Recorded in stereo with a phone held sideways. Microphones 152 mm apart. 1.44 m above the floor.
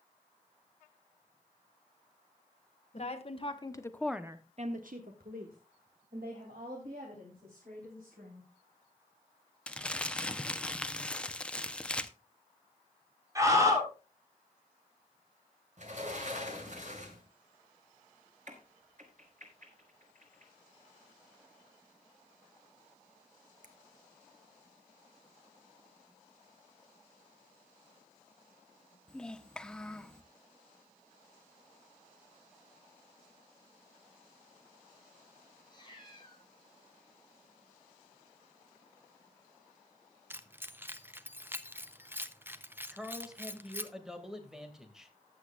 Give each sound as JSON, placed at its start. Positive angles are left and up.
{"t": 2.9, "sound": "a woman speaking", "side_deg": 45, "distance_m": 1.8}
{"t": 9.7, "sound": "crumpling", "side_deg": 5, "distance_m": 0.6}
{"t": 13.3, "sound": "a scream", "side_deg": -20, "distance_m": 3.5}
{"t": 15.8, "sound": "a sliding door", "side_deg": -55, "distance_m": 2.0}
{"t": 18.5, "sound": "a crack", "side_deg": -60, "distance_m": 3.0}
{"t": 23.6, "sound": "a finger snap", "side_deg": -60, "distance_m": 1.2}
{"t": 29.1, "sound": "a child speaking", "side_deg": 5, "distance_m": 0.7}
{"t": 35.6, "sound": "a cat meowing", "side_deg": 30, "distance_m": 3.0}
{"t": 40.3, "sound": "keys jangling", "side_deg": -15, "distance_m": 0.6}
{"t": 42.9, "sound": "a man speaking", "side_deg": -5, "distance_m": 1.9}